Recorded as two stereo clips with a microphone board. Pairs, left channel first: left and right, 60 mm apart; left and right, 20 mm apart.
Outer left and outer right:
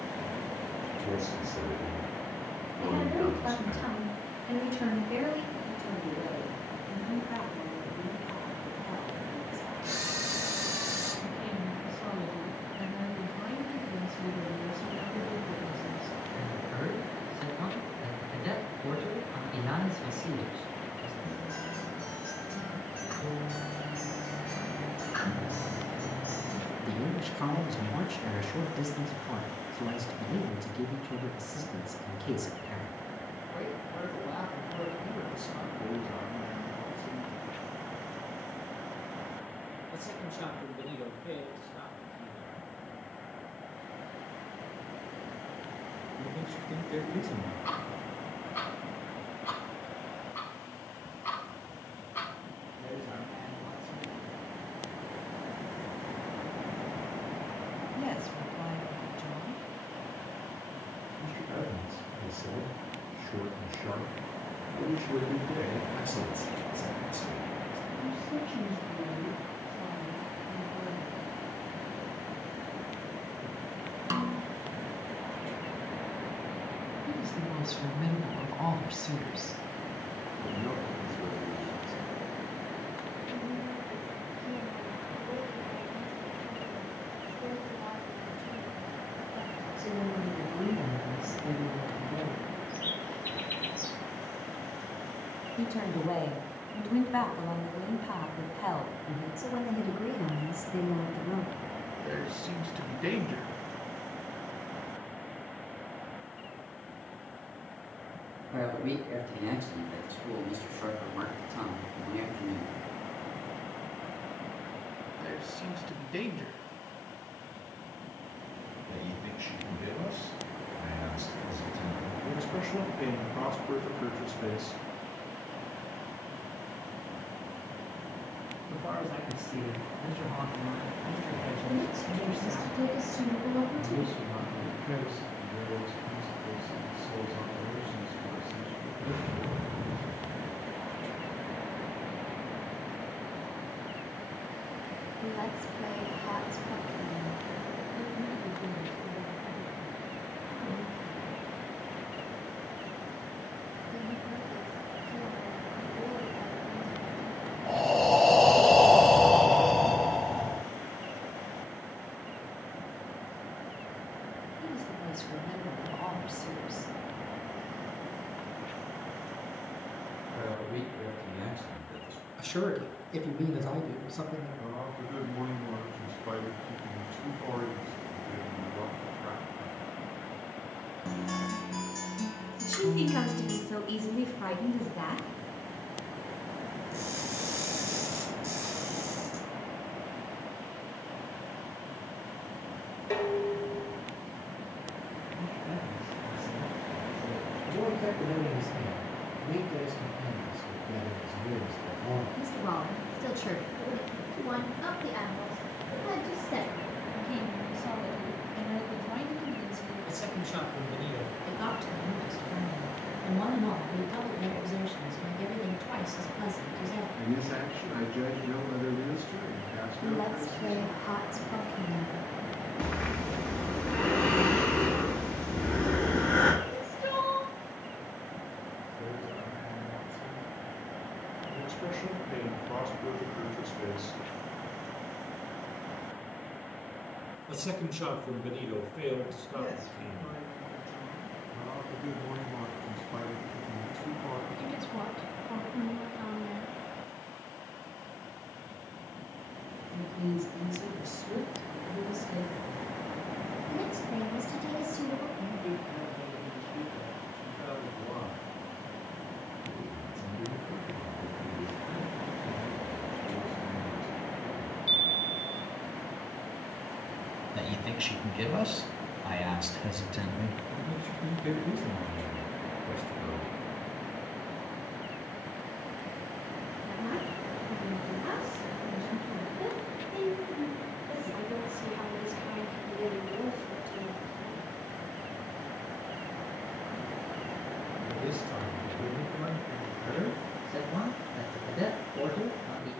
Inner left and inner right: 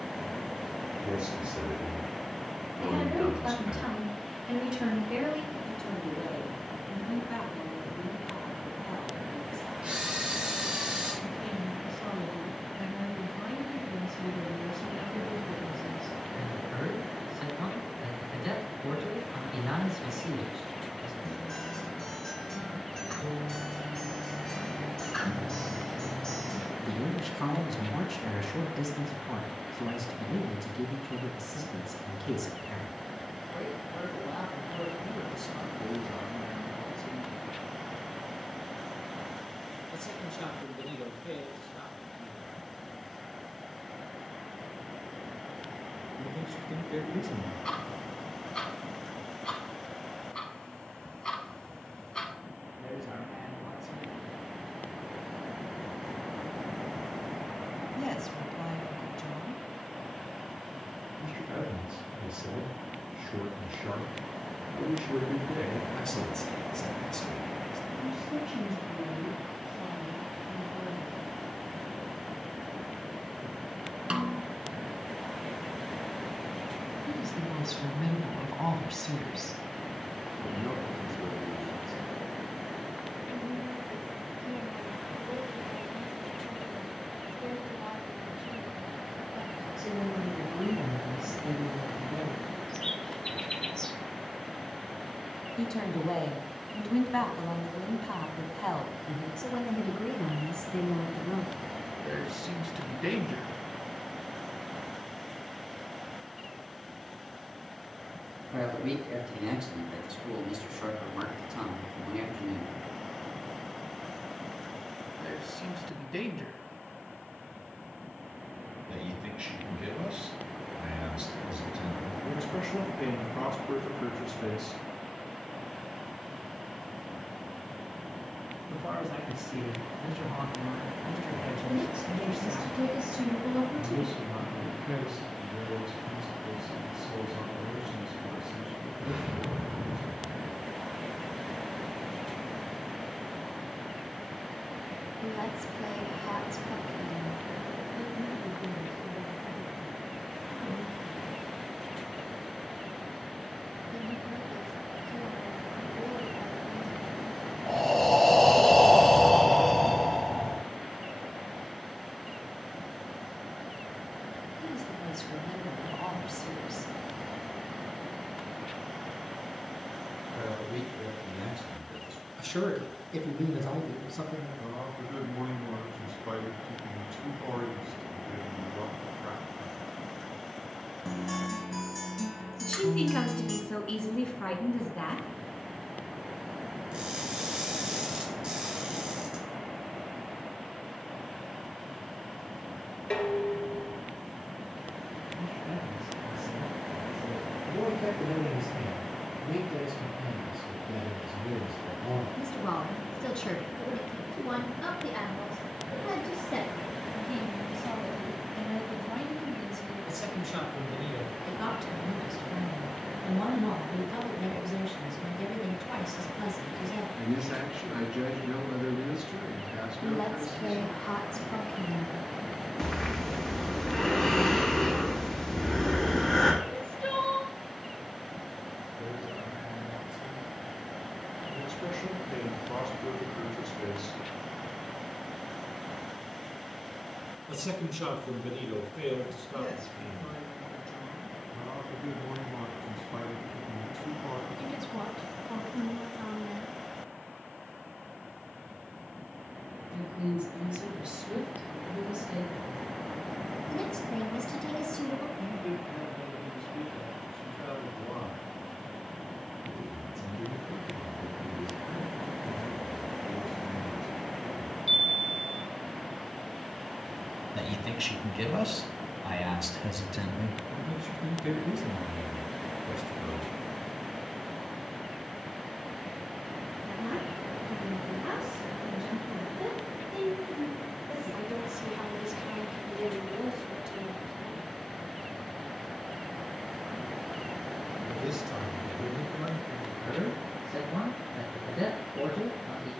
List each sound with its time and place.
1.0 s a man speaking: 65° right (ahead or behind), 3.5 m; by 3.8 s 40° right (ahead or behind), 1.8 m
2.8 s a woman speaking: 45° right (ahead or behind), 4 m
5.7 s a woman speaking: 50° left (ahead or behind), 2 m
9.8 s a camera shutter: 70° right (ahead or behind), 3.5 m
11.2 s a woman speaking: 20° left (ahead or behind), 1.2 m
16.4 s a man speaking: 20° right (ahead or behind), 2.5 m
21.2 s a guitar: 35° left (ahead or behind), 3.5 m
26.8 s a man speaking: centre (ahead or behind), 1.6 m
33.5 s a man speaking: 20° left (ahead or behind), 1.5 m
35.8 s a man speaking: 30° left (ahead or behind), 1.8 m
39.9 s a man speaking: 35° left (ahead or behind), 2.5 m
46.2 s a man speaking: 5° right (ahead or behind), 2.5 m
47.6 s ticking: 45° left (ahead or behind), 1.0 m
52.8 s a man speaking: 20° right (ahead or behind), 1.5 m
58.0 s a woman speaking: 25° left (ahead or behind), 1.1 m
61.2 s a man speaking: 60° right (ahead or behind), 3 m
65.9 s a man speaking: 30° left (ahead or behind), 1.6 m
67.9 s a woman speaking: 30° right (ahead or behind), 1.6 m
74.1 s a snare drum: 65° right (ahead or behind), 0.6 m
77.1 s a woman speaking: 15° left (ahead or behind), 1.2 m
80.4 s a man speaking: 5° left (ahead or behind), 1.4 m
83.3 s a woman speaking: 65° right (ahead or behind), 3.5 m
89.8 s a woman speaking: 25° right (ahead or behind), 4 m
92.7 s a bird: 35° left (ahead or behind), 0.8 m
95.6 s a woman speaking: 30° left (ahead or behind), 1.1 m
99.4 s a woman speaking: 45° left (ahead or behind), 1.4 m
102.0 s a man speaking: 20° right (ahead or behind), 1.2 m
108.5 s a man speaking: 40° right (ahead or behind), 1.9 m
115.2 s a man speaking: 5° left (ahead or behind), 1.1 m
118.9 s a man speaking: 60° right (ahead or behind), 2.5 m
122.2 s a man speaking: 10° left (ahead or behind), 1.7 m
128.7 s a man speaking: 25° right (ahead or behind), 2.5 m
131.7 s a woman speaking: 70° right (ahead or behind), 4 m
133.8 s a man speaking: 30° right (ahead or behind), 1.3 m
139.0 s a whoosh: 50° right (ahead or behind), 2 m
145.2 s a woman speaking: 20° left (ahead or behind), 1.0 m
147.9 s a woman speaking: 10° right (ahead or behind), 1.3 m
153.9 s a woman speaking: 5° left (ahead or behind), 1.6 m
157.7 s breathing: 5° left (ahead or behind), 0.9 m
164.6 s a woman speaking: 20° left (ahead or behind), 1.4 m
170.3 s a man speaking: 35° right (ahead or behind), 2.5 m
172.4 s a man speaking: 5° left (ahead or behind), 1.4 m
174.6 s a man speaking: 35° right (ahead or behind), 2.5 m
181.1 s a guitar: 5° left (ahead or behind), 1.1 m
182.6 s a woman speaking: 55° left (ahead or behind), 1.7 m
186.9 s crushing: 55° right (ahead or behind), 3 m
193.1 s dishes clattering: 60° left (ahead or behind), 1.9 m
195.4 s a man speaking: 25° right (ahead or behind), 1.6 m
197.7 s a man speaking: 20° right (ahead or behind), 3 m
202.4 s a woman speaking: 45° left (ahead or behind), 1.6 m
203.8 s a woman speaking: 40° left (ahead or behind), 2.5 m
207.1 s a woman speaking: 10° left (ahead or behind), 1.4 m
210.1 s a man speaking: 10° right (ahead or behind), 3 m
211.4 s a woman speaking: 5° right (ahead or behind), 3.5 m
217.2 s a man speaking: 40° right (ahead or behind), 2 m
220.0 s a woman speaking: 50° left (ahead or behind), 1.5 m
222.8 s breathing: 20° left (ahead or behind), 4 m
226.6 s crying: 60° left (ahead or behind), 0.9 m
229.0 s a man speaking: 40° right (ahead or behind), 3.5 m
231.5 s a man speaking: 15° left (ahead or behind), 3 m
237.5 s a man speaking: 10° right (ahead or behind), 1.8 m
239.5 s a woman speaking: 45° left (ahead or behind), 2.5 m
241.5 s a man speaking: centre (ahead or behind), 1.0 m
244.5 s a woman speaking: 10° right (ahead or behind), 1.3 m
249.9 s a woman speaking: 70° right (ahead or behind), 4.5 m
253.7 s a woman speaking: 40° left (ahead or behind), 1.7 m
255.3 s a man speaking: 25° left (ahead or behind), 2.5 m
259.6 s a man speaking: 15° right (ahead or behind), 4.5 m
264.9 s a chime: 15° left (ahead or behind), 1.1 m
267.5 s a man speaking: 15° right (ahead or behind), 1.1 m
270.7 s a man speaking: 30° right (ahead or behind), 1.5 m
276.9 s a woman speaking: 35° right (ahead or behind), 1.5 m
281.3 s a woman speaking: 35° right (ahead or behind), 2.5 m
288.1 s a man speaking: 30° right (ahead or behind), 1.9 m
289.7 s a man speaking: 15° right (ahead or behind), 2.5 m